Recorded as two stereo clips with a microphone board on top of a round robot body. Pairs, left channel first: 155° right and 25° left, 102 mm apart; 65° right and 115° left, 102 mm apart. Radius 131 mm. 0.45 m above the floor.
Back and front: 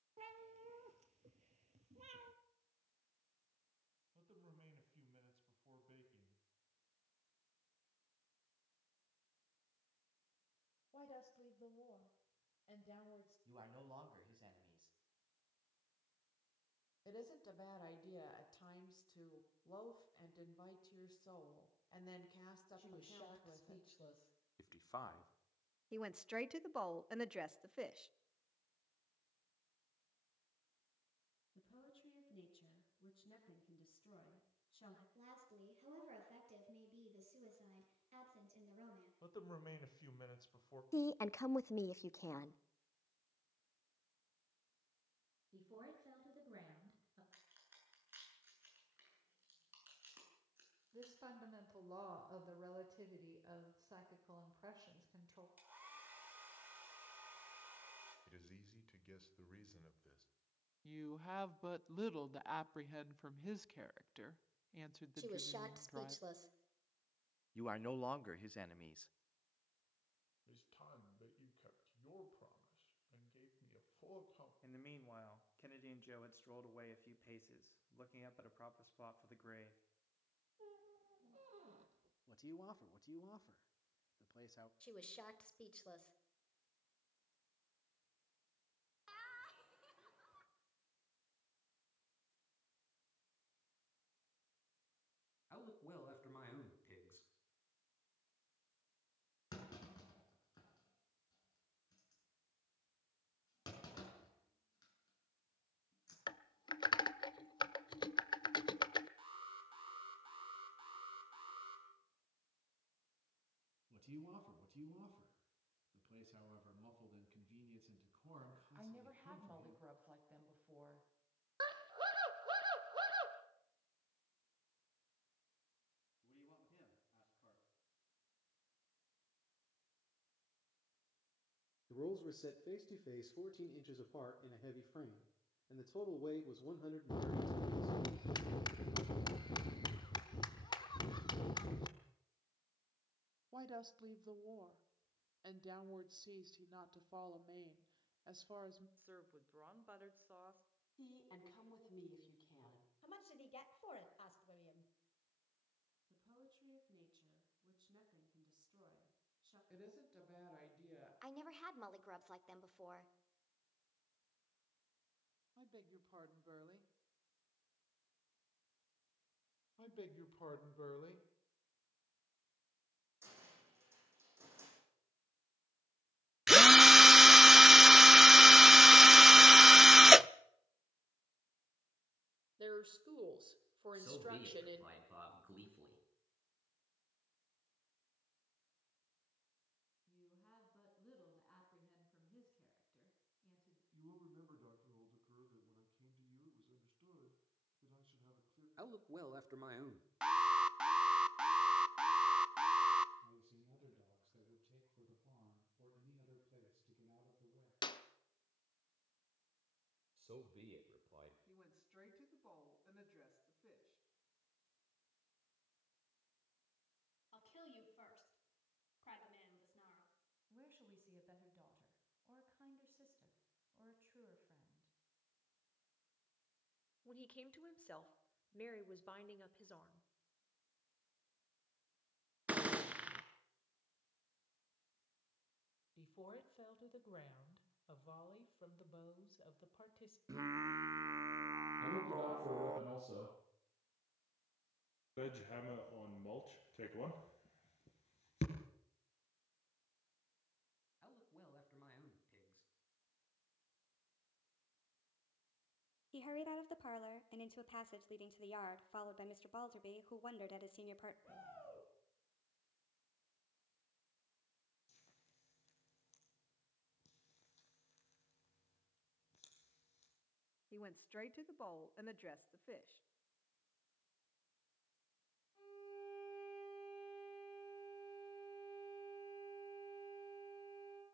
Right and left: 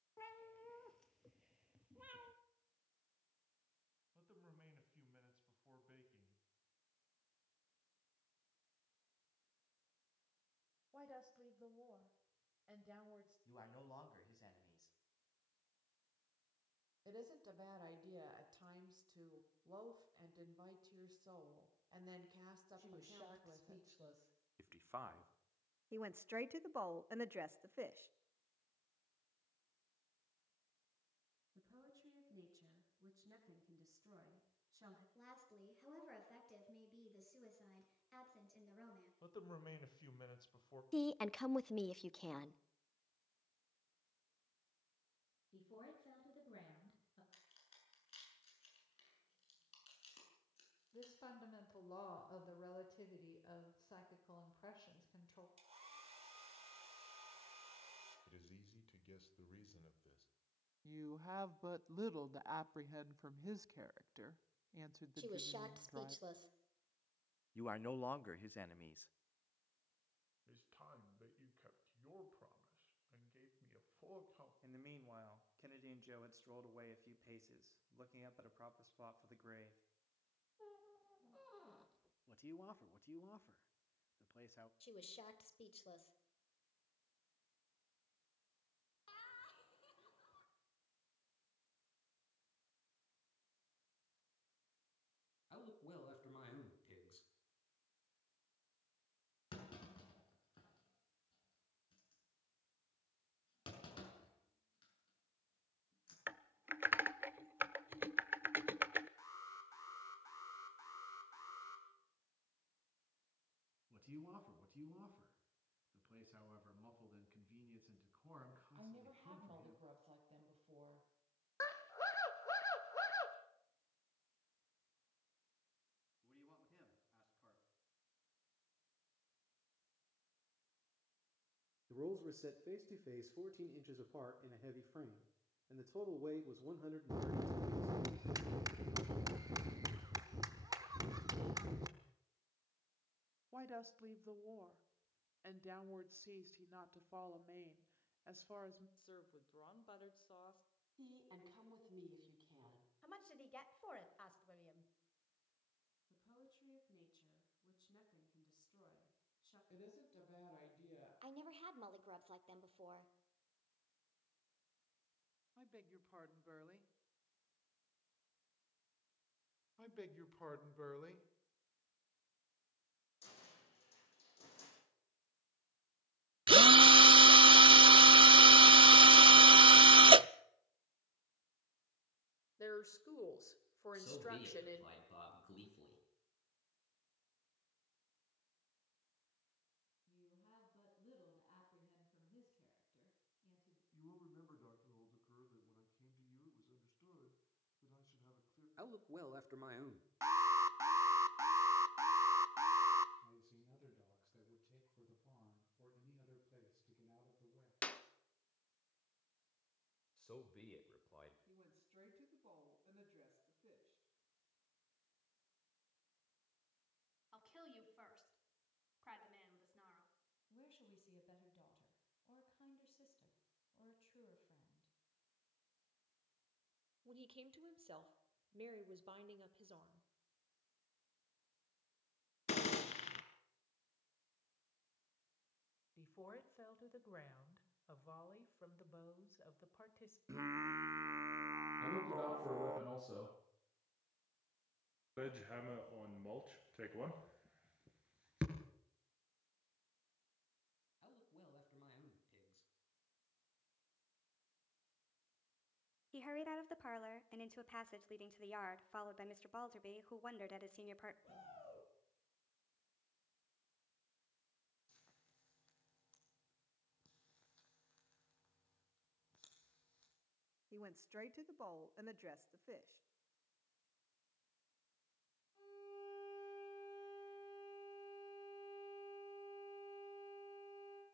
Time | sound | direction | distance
0.2 | a cat meowing | 5° right | 1.5 m
4.2 | a man speaking | 35° left | 3.5 m
10.9 | a woman speaking | 170° right | 3 m
13.4 | a man speaking | 15° right | 5 m
17.1 | a woman speaking | 155° left | 3 m
22.8 | a woman speaking | 165° left | 2.5 m
24.6 | a man speaking | 170° left | 1.9 m
25.9 | a woman speaking | 95° left | 0.9 m
31.6 | a woman speaking | 165° left | 5 m
35.1 | a woman speaking | 20° left | 9.5 m
39.2 | a man speaking | 110° right | 2.5 m
40.9 | a woman speaking | 150° right | 0.8 m
45.5 | a woman speaking | 30° right | 9.5 m
47.3 | a crack | 50° right | 8.5 m
50.9 | a woman speaking | 25° right | 3 m
55.6 | a hair dryer | 95° left | 5.5 m
58.3 | a man speaking | 75° right | 2.5 m
60.9 | a woman speaking | 110° left | 0.7 m
65.2 | a woman speaking | 70° left | 2 m
67.5 | a man speaking | 100° right | 0.7 m
70.5 | a man speaking | 175° right | 2.5 m
74.6 | a man speaking | 150° left | 1.6 m
80.6 | a squeak | 20° left | 1.2 m
82.3 | a man speaking | 125° right | 1.3 m
84.8 | a woman speaking | 80° right | 2.5 m
89.1 | laughter | 60° right | 3 m
95.5 | a man speaking | 90° right | 5.5 m
99.5 | a clunk | 105° right | 6.5 m
106.3 | typing on a keyboard | 175° left | 0.8 m
109.2 | an alarm | 10° right | 4 m
113.9 | a man speaking | 35° left | 5 m
118.8 | a woman speaking | 95° left | 3 m
121.6 | a scream | 15° right | 1.9 m
126.2 | a man speaking | 155° right | 5 m
131.9 | a man speaking | 165° left | 1.9 m
137.1 | a bell | 160° left | 1.2 m
143.5 | a woman speaking | 50° left | 1.5 m
149.0 | a woman speaking | 50° right | 1.8 m
151.0 | a woman speaking | 155° left | 6 m
153.0 | a woman speaking | 150° right | 3 m
156.1 | a woman speaking | 25° right | 5.5 m
159.7 | a woman speaking | 60° right | 8 m
161.2 | a woman speaking | 105° left | 1.6 m
165.6 | a man speaking | 35° left | 1.9 m
169.8 | a man speaking | 155° right | 2.5 m
173.2 | a cupboard door | 45° right | 9.5 m
176.5 | a drill | 110° left | 0.5 m
182.6 | a woman speaking | 10° right | 2.5 m
183.9 | a man speaking | 50° right | 7 m
190.1 | a woman speaking | 75° right | 6 m
193.9 | a man speaking | 10° right | 5.5 m
198.8 | a man speaking | 65° left | 1.8 m
200.2 | an alarm | 95° left | 1.3 m
203.2 | a man speaking | 20° left | 10 m
207.8 | a clap | 140° right | 1.4 m
210.2 | a man speaking | 10° left | 1.9 m
211.5 | a woman speaking | 110° left | 5 m
217.3 | a woman speaking | 165° right | 5 m
220.5 | a woman speaking | 50° right | 3.5 m
227.1 | a woman speaking | 125° left | 2.0 m
232.5 | a gunshot | 55° right | 1.2 m
236.0 | a woman speaking | 135° right | 2.5 m
240.3 | singing | 65° left | 0.5 m
241.8 | a man speaking | 25° left | 7.5 m
245.2 | hammering | 170° right | 3.5 m
251.0 | a man speaking | 85° right | 4 m
256.1 | a woman speaking | 145° right | 1.3 m
261.2 | a shout | 90° right | 9 m
264.9 | frying | 145° right | 3.5 m
270.7 | a woman speaking | 145° left | 0.8 m
275.6 | a violin | 115° right | 7 m